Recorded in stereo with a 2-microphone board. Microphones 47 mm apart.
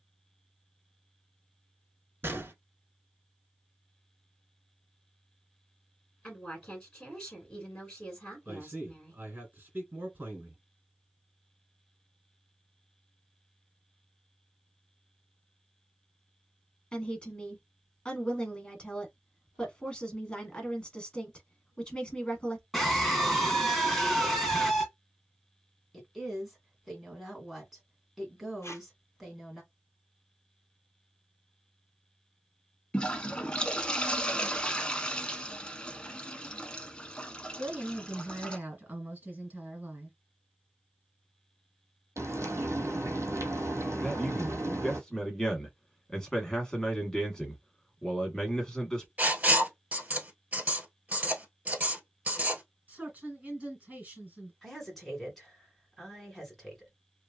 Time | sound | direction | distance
2.2 | a gunshot | 55° right (ahead or behind) | 1.1 m
6.2 | a woman speaking | 20° left (ahead or behind) | 1.4 m
8.4 | a man speaking | 35° right (ahead or behind) | 1.8 m
16.9 | a woman speaking | 20° left (ahead or behind) | 1.0 m
22.7 | a scream | 5° left (ahead or behind) | 1.2 m
25.9 | a woman speaking | centre (ahead or behind) | 1.8 m
28.6 | tape being pulled | 80° left | 0.8 m
32.9 | a toilet flushing | 25° left (ahead or behind) | 0.6 m
37.6 | a woman speaking | 40° right (ahead or behind) | 2.0 m
42.2 | frying | 80° right | 1.2 m
44.0 | a man speaking | 15° left (ahead or behind) | 1.2 m
49.2 | writing | 30° right (ahead or behind) | 1.4 m
52.9 | a man speaking | 35° right (ahead or behind) | 1.9 m
54.6 | a woman speaking | 5° left (ahead or behind) | 1.7 m